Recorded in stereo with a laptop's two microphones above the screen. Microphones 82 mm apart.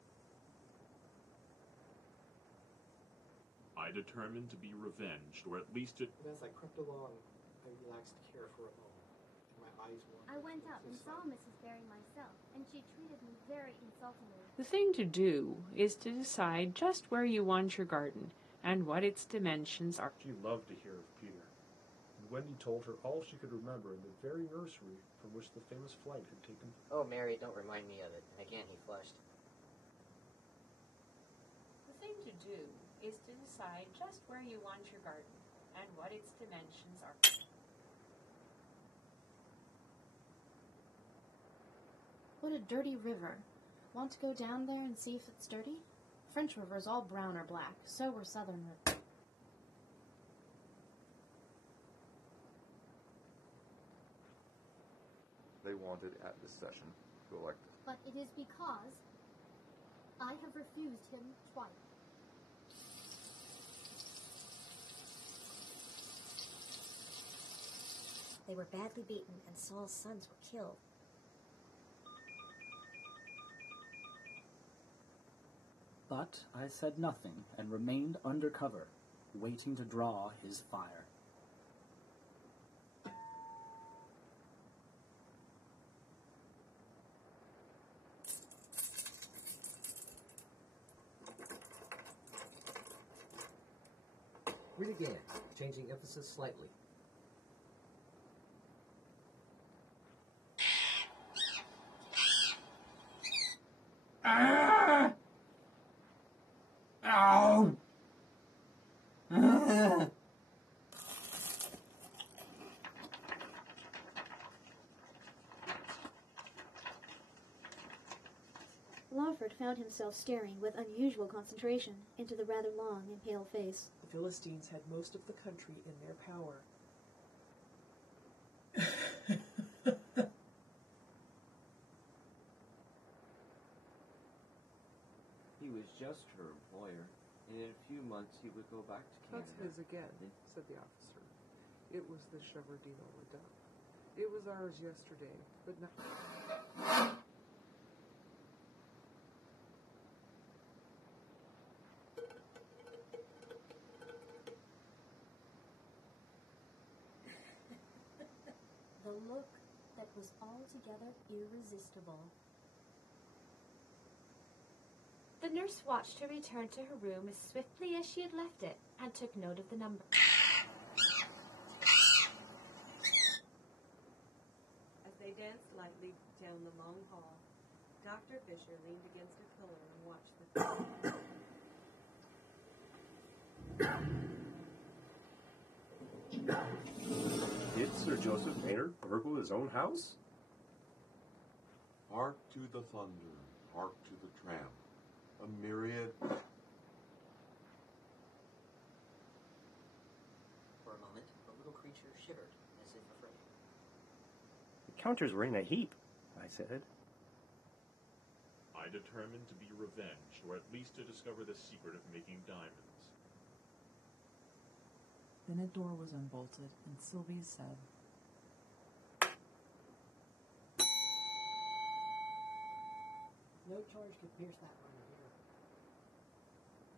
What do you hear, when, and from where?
3.8 s a man speaking: 15° right (ahead or behind), 1.0 m
6.2 s a man speaking: 70° left (ahead or behind), 2 m
10.3 s a woman speaking: 15° left (ahead or behind), 1.1 m
14.6 s a woman speaking: 10° left (ahead or behind), 0.6 m
20.2 s a man speaking: 10° right (ahead or behind), 0.7 m
26.9 s a man speaking: 65° left (ahead or behind), 2 m
31.9 s a woman speaking: 65° left (ahead or behind), 2.5 m
37.2 s breaking glass: 30° left (ahead or behind), 1.4 m
42.4 s a woman speaking: 55° left (ahead or behind), 1.2 m
48.9 s a door slam: 50° left (ahead or behind), 2.0 m
55.6 s a man speaking: 35° right (ahead or behind), 0.6 m
57.9 s a woman speaking: 55° left (ahead or behind), 1.0 m
62.7 s frying: 85° left, 1.0 m
68.5 s a woman speaking: 35° left (ahead or behind), 1.3 m
72.0 s a ringtone: 75° left (ahead or behind), 2.5 m
76.1 s a man speaking: 50° left (ahead or behind), 1.0 m
83.0 s a guitar: 70° left (ahead or behind), 1.4 m
88.2 s keys jangling: 35° right (ahead or behind), 0.6 m
94.8 s a man speaking: 55° right (ahead or behind), 0.8 m
100.6 s a bird: 65° left (ahead or behind), 2 m
104.2 s a shout: 20° left (ahead or behind), 1.0 m
110.9 s chewing: 30° right (ahead or behind), 0.5 m
112.8 s a rattle: 45° left (ahead or behind), 1.7 m
119.1 s a woman speaking: 15° right (ahead or behind), 0.8 m
124.0 s a woman speaking: 45° left (ahead or behind), 1.4 m
128.7 s a giggle: 55° left (ahead or behind), 2.5 m
135.6 s a man speaking: 50° left (ahead or behind), 1.1 m
139.3 s a woman speaking: 30° right (ahead or behind), 0.7 m
146.0 s sawing: 55° left (ahead or behind), 1.2 m
152.2 s dishes clattering: centre (ahead or behind), 1.0 m
157.2 s a giggle: 30° left (ahead or behind), 1.0 m
159.0 s a woman speaking: 50° left (ahead or behind), 1.2 m
165.4 s a woman speaking: 15° left (ahead or behind), 0.9 m
170.1 s a bird: 45° left (ahead or behind), 0.5 m
175.0 s a woman speaking: 40° left (ahead or behind), 1.3 m
180.6 s a cough: 25° right (ahead or behind), 0.6 m
186.0 s a sliding door: 70° left (ahead or behind), 1.0 m
187.7 s a man speaking: 35° left (ahead or behind), 1.0 m
192.1 s a man speaking: 75° left (ahead or behind), 2 m
196.2 s a thud: 55° left (ahead or behind), 0.8 m
200.8 s a man speaking: 75° left (ahead or behind), 2.5 m
204.9 s a man speaking: 30° left (ahead or behind), 0.6 m
208.7 s a man speaking: 5° right (ahead or behind), 0.8 m
215.5 s a woman speaking: 25° right (ahead or behind), 0.8 m
219.2 s hammering: 20° right (ahead or behind), 0.6 m
220.8 s a bell: 10° right (ahead or behind), 0.7 m
223.7 s a man speaking: 45° left (ahead or behind), 1.2 m